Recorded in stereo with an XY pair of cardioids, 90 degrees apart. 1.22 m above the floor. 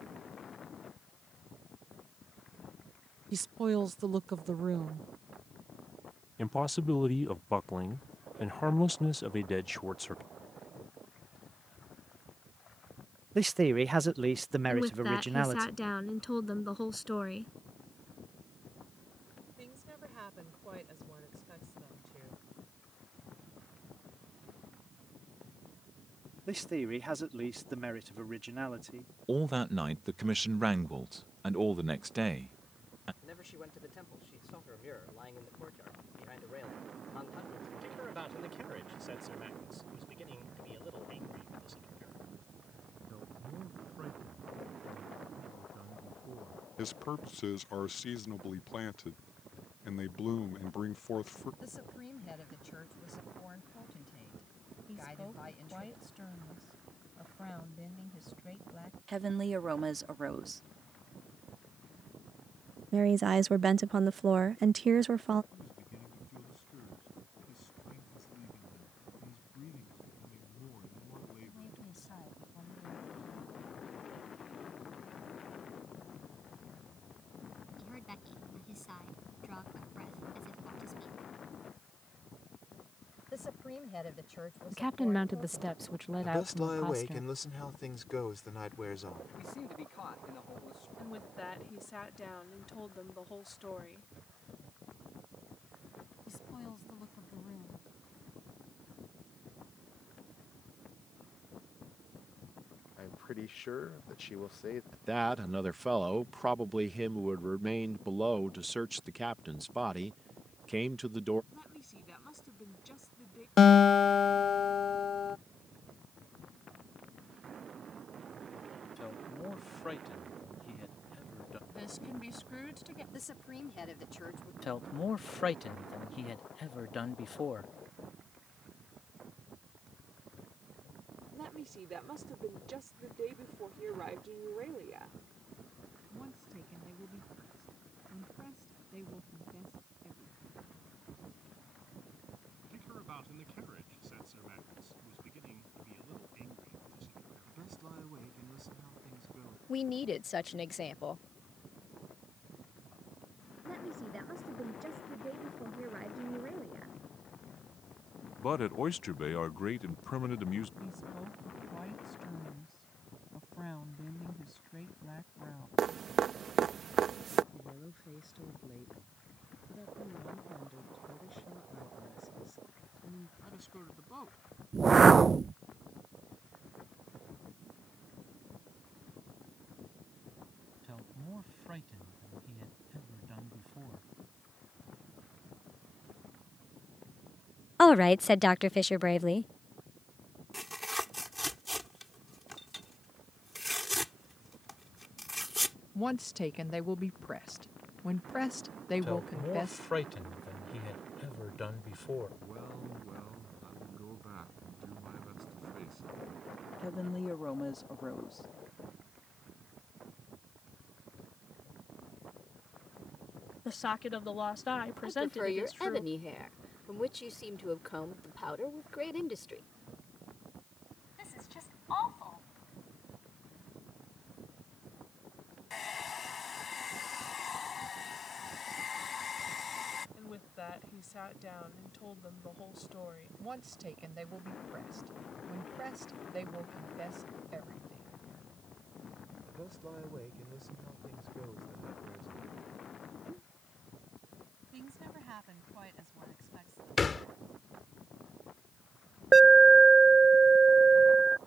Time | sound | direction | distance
3.3 | a woman speaking | 55° right | ?
6.4 | a man speaking | 15° left | ?
13.3 | a man speaking | 30° right | ?
14.7 | a woman speaking | 10° left | ?
19.6 | a woman speaking | 35° right | ?
26.5 | a man speaking | 25° right | ?
29.3 | a man speaking | 20° right | ?
33.2 | a man speaking | 40° left | ?
37.8 | a man speaking | 35° right | ?
43.1 | a man speaking | 60° right | ?
46.8 | a man speaking | 65° left | ?
51.6 | a woman speaking | 35° left | ?
54.9 | a woman speaking | 15° left | ?
59.1 | a woman speaking | 45° right | ?
62.9 | a woman speaking | 55° right | ?
65.5 | a man speaking | 65° left | ?
71.4 | a woman speaking | 55° left | ?
77.8 | a woman speaking | 10° left | ?
83.3 | a woman speaking | 30° left | ?
84.7 | a woman speaking | 5° left | ?
86.2 | a man speaking | 30° left | ?
89.3 | a man speaking | 60° left | ?
91.0 | a woman speaking | 30° left | ?
96.3 | a woman speaking | 50° left | ?
103.0 | a man speaking | 65° left | ?
104.9 | a man speaking | 15° right | ?
111.5 | a woman speaking | 10° left | ?
113.6 | a guitar | 55° left | ?
119.0 | a man speaking | 20° left | ?
121.7 | a woman speaking | 10° left | ?
123.1 | a woman speaking | 45° left | ?
124.6 | a man speaking | 50° left | ?
131.3 | a woman speaking | 60° right | ?
136.1 | a woman speaking | 10° right | ?
142.7 | a man speaking | 55° right | ?
147.4 | a man speaking | 50° right | ?
149.7 | a woman speaking | 50° left | ?
153.7 | a woman speaking | 30° right | ?
158.4 | a man speaking | 60° left | ?
160.8 | a woman speaking | 15° left | ?
165.8 | dripping | 65° right | ?
167.5 | a woman speaking | 15° left | ?
173.4 | a woman speaking | 5° left | ?
174.7 | a whoosh | 40° right | ?
180.8 | a man speaking | 20° right | ?
187.8 | a woman speaking | 20° left | ?
190.5 | tearing paper | 5° left | ?
195.9 | a woman speaking | 15° left | ?
199.0 | a man speaking | 30° left | ?
202.4 | a man speaking | 55° right | ?
206.8 | a woman speaking | 20° left | ?
213.7 | a woman speaking | 45° left | ?
215.0 | a woman speaking | 20° left | ?
221.2 | a woman speaking | 65° left | ?
225.7 | a hair dryer | 50° left | ?
230.2 | a woman speaking | 50° left | ?
233.4 | a woman speaking | 35° right | ?
239.5 | a man speaking | 20° right | ?
243.3 | a pop | 15° right | ?
244.7 | a woman speaking | 65° right | ?
247.0 | a thud | 40° left | ?
249.3 | an alarm | 30° right | ?